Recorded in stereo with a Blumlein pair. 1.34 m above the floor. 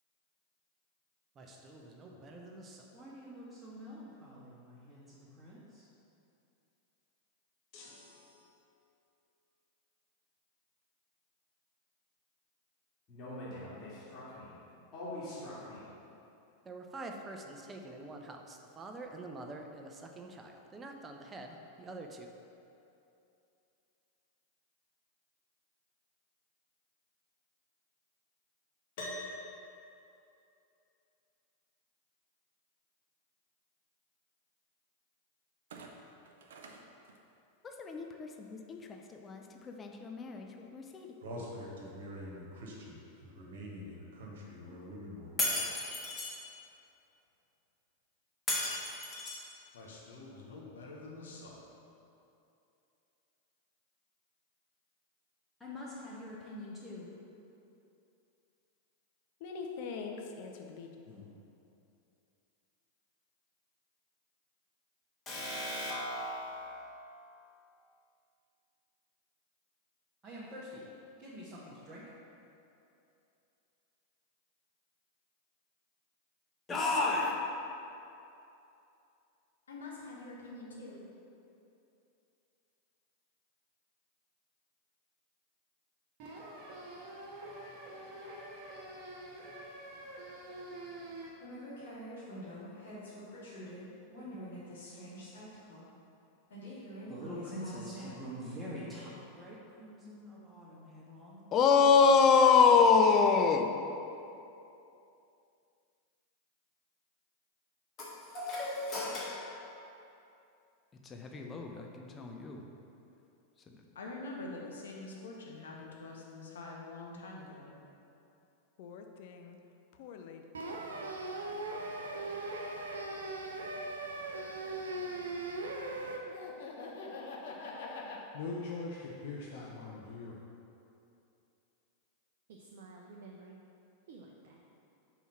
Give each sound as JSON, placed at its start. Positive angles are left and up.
{"t": 1.4, "sound": "a man speaking", "azimuth_deg": -30, "distance_m": 1.0}
{"t": 2.9, "sound": "a woman speaking", "azimuth_deg": -10, "distance_m": 1.6}
{"t": 7.7, "sound": "a chime", "azimuth_deg": 45, "distance_m": 1.2}
{"t": 13.1, "sound": "a man speaking", "azimuth_deg": 30, "distance_m": 2.0}
{"t": 16.6, "sound": "a man speaking", "azimuth_deg": -20, "distance_m": 0.6}
{"t": 29.0, "sound": "a piano", "azimuth_deg": 50, "distance_m": 1.7}
{"t": 35.7, "sound": "a clunk", "azimuth_deg": -60, "distance_m": 0.6}
{"t": 37.6, "sound": "a woman speaking", "azimuth_deg": 20, "distance_m": 0.6}
{"t": 41.2, "sound": "a man speaking", "azimuth_deg": -55, "distance_m": 1.4}
{"t": 45.4, "sound": "breaking glass", "azimuth_deg": 15, "distance_m": 1.5}
{"t": 49.7, "sound": "a man speaking", "azimuth_deg": 65, "distance_m": 1.3}
{"t": 55.6, "sound": "a woman speaking", "azimuth_deg": 5, "distance_m": 1.1}
{"t": 59.4, "sound": "a woman speaking", "azimuth_deg": 50, "distance_m": 0.8}
{"t": 61.0, "sound": "breathing", "azimuth_deg": 50, "distance_m": 2.5}
{"t": 65.3, "sound": "an alarm", "azimuth_deg": 20, "distance_m": 1.5}
{"t": 70.2, "sound": "a man speaking", "azimuth_deg": -25, "distance_m": 1.2}
{"t": 76.7, "sound": "a shout", "azimuth_deg": 20, "distance_m": 1.2}
{"t": 79.7, "sound": "a woman speaking", "azimuth_deg": 70, "distance_m": 1.5}
{"t": 86.2, "sound": "a squeak", "azimuth_deg": -40, "distance_m": 1.3}
{"t": 91.4, "sound": "a woman speaking", "azimuth_deg": 60, "distance_m": 2.5}
{"t": 97.1, "sound": "a man speaking", "azimuth_deg": -15, "distance_m": 1.6}
{"t": 99.2, "sound": "a woman speaking", "azimuth_deg": -15, "distance_m": 1.6}
{"t": 101.5, "sound": "a shout", "azimuth_deg": 30, "distance_m": 0.5}
{"t": 108.0, "sound": "a chime", "azimuth_deg": 30, "distance_m": 1.7}
{"t": 110.9, "sound": "a man speaking", "azimuth_deg": 20, "distance_m": 0.8}
{"t": 114.0, "sound": "a woman speaking", "azimuth_deg": 65, "distance_m": 1.2}
{"t": 118.8, "sound": "a woman speaking", "azimuth_deg": 50, "distance_m": 0.6}
{"t": 120.5, "sound": "a squeak", "azimuth_deg": -70, "distance_m": 0.6}
{"t": 126.3, "sound": "laughter", "azimuth_deg": 60, "distance_m": 1.2}
{"t": 128.3, "sound": "a man speaking", "azimuth_deg": 55, "distance_m": 0.8}
{"t": 132.5, "sound": "a woman speaking", "azimuth_deg": -55, "distance_m": 0.6}